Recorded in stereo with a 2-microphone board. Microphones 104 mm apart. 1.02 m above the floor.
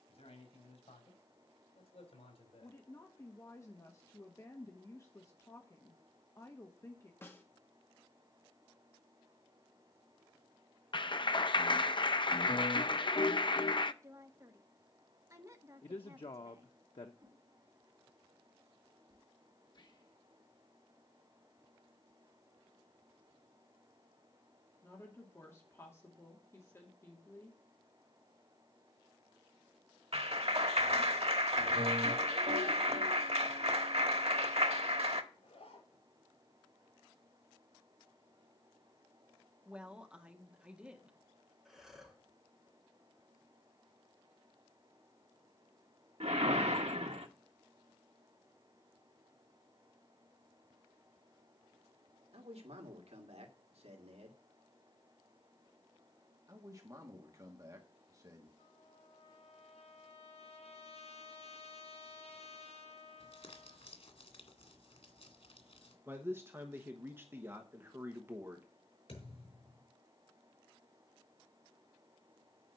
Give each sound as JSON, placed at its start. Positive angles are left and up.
{"t": 0.1, "sound": "a man speaking", "side_deg": 85, "distance_m": 5.0}
{"t": 2.6, "sound": "a woman speaking", "side_deg": 25, "distance_m": 1.4}
{"t": 7.2, "sound": "a snare drum", "side_deg": 20, "distance_m": 1.6}
{"t": 10.9, "sound": "a clap", "side_deg": 50, "distance_m": 0.6}
{"t": 14.0, "sound": "a woman speaking", "side_deg": -30, "distance_m": 1.2}
{"t": 15.8, "sound": "a woman speaking", "side_deg": 60, "distance_m": 0.8}
{"t": 17.2, "sound": "a whoosh", "side_deg": -40, "distance_m": 3.5}
{"t": 19.7, "sound": "whispering", "side_deg": 45, "distance_m": 1.2}
{"t": 24.8, "sound": "a woman speaking", "side_deg": 25, "distance_m": 2.5}
{"t": 30.1, "sound": "a clap", "side_deg": -70, "distance_m": 1.3}
{"t": 35.3, "sound": "a zipper", "side_deg": 70, "distance_m": 5.0}
{"t": 39.6, "sound": "a woman speaking", "side_deg": -10, "distance_m": 1.6}
{"t": 41.6, "sound": "breathing", "side_deg": -5, "distance_m": 3.0}
{"t": 46.2, "sound": "a whoosh", "side_deg": -80, "distance_m": 1.2}
{"t": 52.3, "sound": "a man speaking", "side_deg": -80, "distance_m": 1.9}
{"t": 56.5, "sound": "a man speaking", "side_deg": -35, "distance_m": 1.7}
{"t": 58.6, "sound": "a trumpet", "side_deg": 80, "distance_m": 5.0}
{"t": 63.2, "sound": "crumpling", "side_deg": 70, "distance_m": 1.9}
{"t": 66.1, "sound": "a man speaking", "side_deg": -25, "distance_m": 1.1}
{"t": 69.1, "sound": "a thud", "side_deg": 70, "distance_m": 6.0}